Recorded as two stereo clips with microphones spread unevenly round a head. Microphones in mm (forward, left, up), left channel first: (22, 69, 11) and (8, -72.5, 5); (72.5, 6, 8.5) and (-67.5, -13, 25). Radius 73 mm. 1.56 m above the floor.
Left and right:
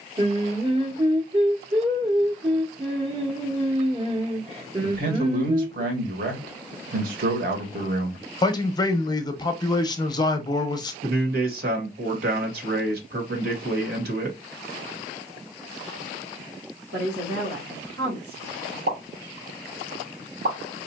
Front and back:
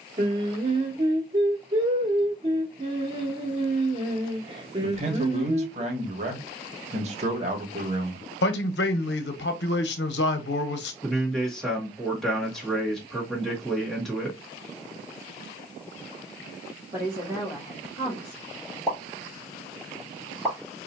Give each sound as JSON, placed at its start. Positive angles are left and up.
{"t": 0.2, "sound": "singing", "azimuth_deg": -135, "distance_m": 1.5}
{"t": 4.8, "sound": "a man speaking", "azimuth_deg": -130, "distance_m": 1.5}
{"t": 8.4, "sound": "a man speaking", "azimuth_deg": 25, "distance_m": 0.9}
{"t": 11.0, "sound": "a man speaking", "azimuth_deg": -80, "distance_m": 1.8}
{"t": 16.9, "sound": "a woman speaking", "azimuth_deg": -95, "distance_m": 2.5}
{"t": 18.9, "sound": "a pop", "azimuth_deg": -85, "distance_m": 3.0}